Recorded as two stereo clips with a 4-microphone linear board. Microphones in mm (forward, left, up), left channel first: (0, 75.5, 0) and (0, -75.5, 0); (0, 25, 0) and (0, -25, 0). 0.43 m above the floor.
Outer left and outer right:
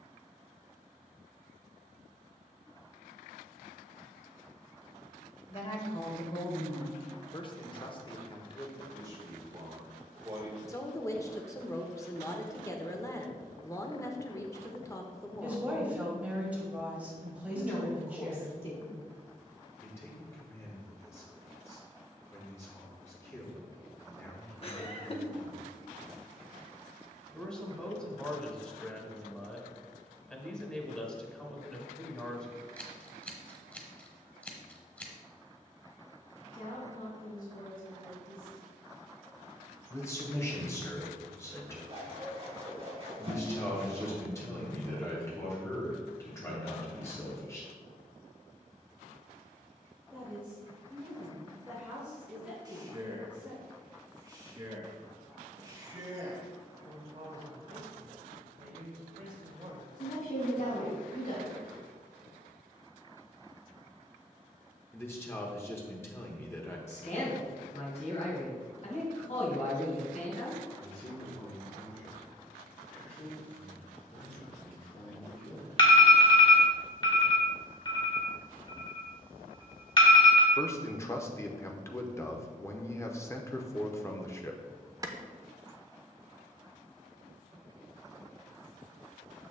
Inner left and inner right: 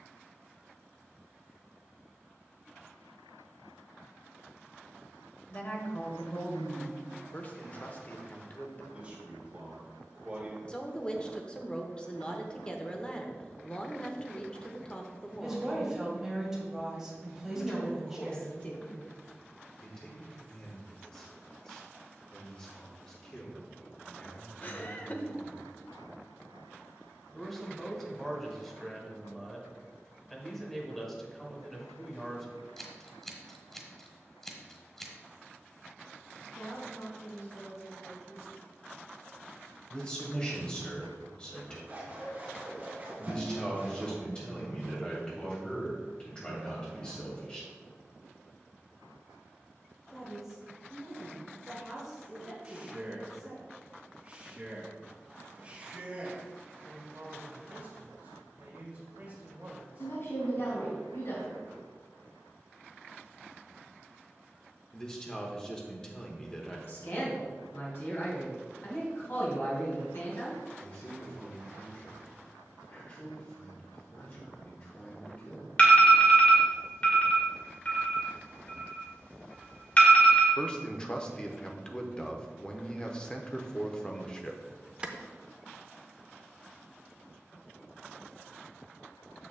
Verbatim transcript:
That I call the golden one. First, entrusting had built the fishery farm, So the witch took some ropes and knotted together a ladder, long enough to reach to the top of the His wall. wife felt married to Ross and placed her in a chair. Did. He'd taken command of the servants when his father was killed. There were some boats and barges astranded in the mud, and these enabled us to come within a few yards of it. With submission, sir, said Jeff. Miss Chow has just been telling me that I've taught her to try not to be selfish. That is, the house is empty. Sure. Sure. Sure. This child has just been telling me that I... Scandal, my dear Irene. I didn't call you Irene Dana. First entrust the attempt to a dove when ye have sent her forth from the ship.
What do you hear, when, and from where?
5.5 s a woman speaking: 40° left (ahead or behind), 1.4 m
7.3 s a man speaking: 35° left (ahead or behind), 0.9 m
8.9 s a man speaking: 25° right (ahead or behind), 2.5 m
10.7 s a woman speaking: 20° left (ahead or behind), 0.8 m
15.4 s a woman speaking: 10° right (ahead or behind), 2.5 m
17.6 s a woman speaking: 35° left (ahead or behind), 1.5 m
19.8 s a man speaking: 15° left (ahead or behind), 1.2 m
24.6 s laughter: 40° left (ahead or behind), 1.1 m
27.3 s a man speaking: 5° left (ahead or behind), 1.4 m
32.8 s scissors: 10° left (ahead or behind), 1.1 m
36.4 s a woman speaking: 70° left (ahead or behind), 2.5 m
39.9 s a man speaking: 20° left (ahead or behind), 1.9 m
41.9 s scissors: 40° right (ahead or behind), 3 m
43.2 s a man speaking: 20° left (ahead or behind), 3 m
50.1 s a woman speaking: 5° right (ahead or behind), 3 m
52.6 s a man speaking: 25° right (ahead or behind), 2.0 m
56.8 s a man speaking: 35° right (ahead or behind), 1.8 m
60.0 s a woman speaking: 60° left (ahead or behind), 3 m
64.9 s a man speaking: 15° left (ahead or behind), 0.9 m
66.9 s a man speaking: 50° left (ahead or behind), 3 m
70.8 s a man speaking: 40° left (ahead or behind), 1.2 m
75.8 s an alarm: 35° left (ahead or behind), 1.9 m
80.6 s a man speaking: 20° left (ahead or behind), 0.7 m
85.0 s a clap: 25° right (ahead or behind), 0.7 m